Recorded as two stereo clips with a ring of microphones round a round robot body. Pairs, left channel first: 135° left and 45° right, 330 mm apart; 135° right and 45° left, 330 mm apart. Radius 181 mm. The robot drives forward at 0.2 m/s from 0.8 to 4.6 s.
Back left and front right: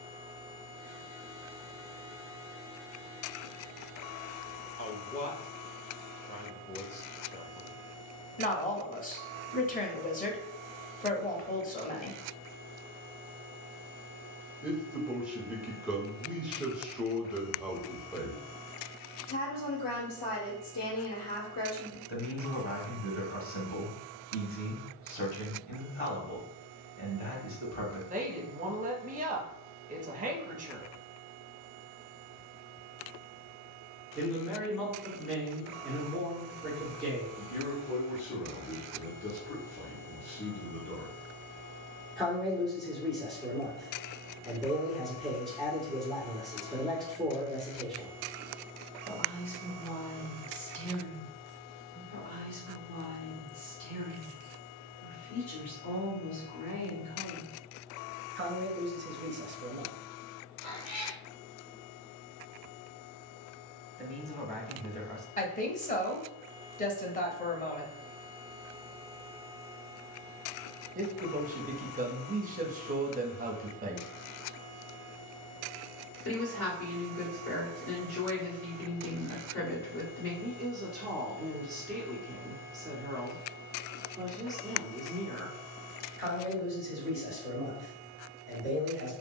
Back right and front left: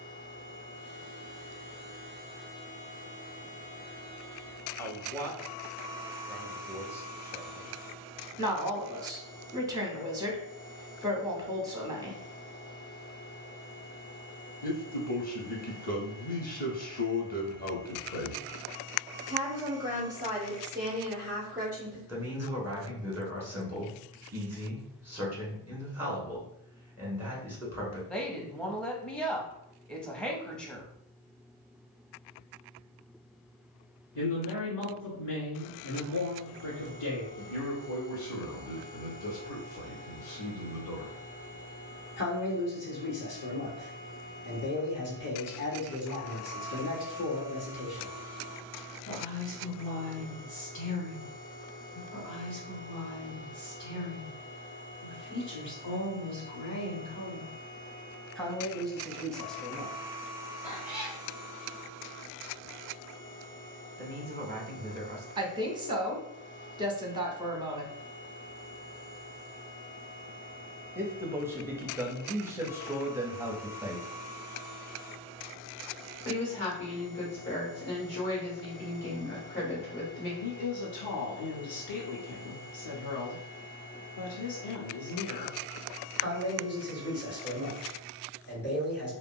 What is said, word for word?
A what from woods to home? Not all of us, returned the wizard, for it won't hold so many. If the Bolsheviki come, we shall show them how to fight. Tab is on the ground beside it, standing in a half-crouching... The means of arriving thither are simple, easy, certain, infallible. And that is the purpose. They didn't want to let me up. It's a handkerchief. In the merry month of May, in a warm break of day, the Iroquois were surrounded and a desperate fight ensued in the dark. Conway loses his recess for a month, and Bailey has a page added to his Latin lessons for the next four recitation. Her eyes were wide, staring. Her eyes were wide, staring. Her features almost gray in color. Conway loses his recess for a month. The means of arriving thither are... I think so. Destin thought for a moment. If the Bolsheviki come, we shall show them how to fight. He was happy and in good spirits and enjoyed his evening game of cribbage with Mickey. He is a tall and stately king, said Harold, but his end is near. Conway loses his recess for a month, and Bailey has...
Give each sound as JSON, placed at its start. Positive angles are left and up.
{"t": 4.8, "sound": "a man speaking", "azimuth_deg": 155, "distance_m": 0.5}
{"t": 8.4, "sound": "a woman speaking", "azimuth_deg": 110, "distance_m": 0.8}
{"t": 14.6, "sound": "a man speaking", "azimuth_deg": -130, "distance_m": 0.8}
{"t": 19.3, "sound": "a woman speaking", "azimuth_deg": 110, "distance_m": 1.9}
{"t": 22.1, "sound": "a man speaking", "azimuth_deg": 120, "distance_m": 1.2}
{"t": 28.1, "sound": "a woman speaking", "azimuth_deg": -50, "distance_m": 0.6}
{"t": 34.1, "sound": "a man speaking", "azimuth_deg": -135, "distance_m": 1.2}
{"t": 37.4, "sound": "a man speaking", "azimuth_deg": -160, "distance_m": 0.8}
{"t": 42.2, "sound": "a man speaking", "azimuth_deg": -135, "distance_m": 1.6}
{"t": 49.1, "sound": "a woman speaking", "azimuth_deg": -150, "distance_m": 1.0}
{"t": 52.1, "sound": "a woman speaking", "azimuth_deg": 150, "distance_m": 2.0}
{"t": 58.4, "sound": "a man speaking", "azimuth_deg": -50, "distance_m": 0.6}
{"t": 60.6, "sound": "a cat meowing", "azimuth_deg": 130, "distance_m": 1.7}
{"t": 64.0, "sound": "a man speaking", "azimuth_deg": 50, "distance_m": 0.6}
{"t": 65.4, "sound": "a woman speaking", "azimuth_deg": 105, "distance_m": 0.7}
{"t": 71.0, "sound": "a man speaking", "azimuth_deg": -25, "distance_m": 0.6}
{"t": 76.2, "sound": "a woman speaking", "azimuth_deg": 175, "distance_m": 1.7}
{"t": 80.4, "sound": "a woman speaking", "azimuth_deg": -135, "distance_m": 1.2}
{"t": 86.2, "sound": "a man speaking", "azimuth_deg": 165, "distance_m": 1.9}